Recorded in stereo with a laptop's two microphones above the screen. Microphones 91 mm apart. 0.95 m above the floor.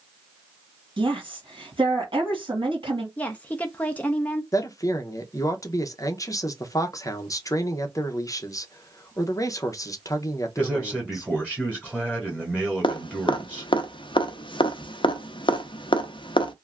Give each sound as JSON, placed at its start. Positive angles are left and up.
{"t": 1.0, "sound": "a woman speaking", "side_deg": -70, "distance_m": 1.6}
{"t": 3.2, "sound": "a woman speaking", "side_deg": 15, "distance_m": 0.6}
{"t": 4.5, "sound": "a man speaking", "side_deg": 40, "distance_m": 0.6}
{"t": 10.6, "sound": "a man speaking", "side_deg": -5, "distance_m": 1.1}
{"t": 12.8, "sound": "dripping", "side_deg": 65, "distance_m": 0.6}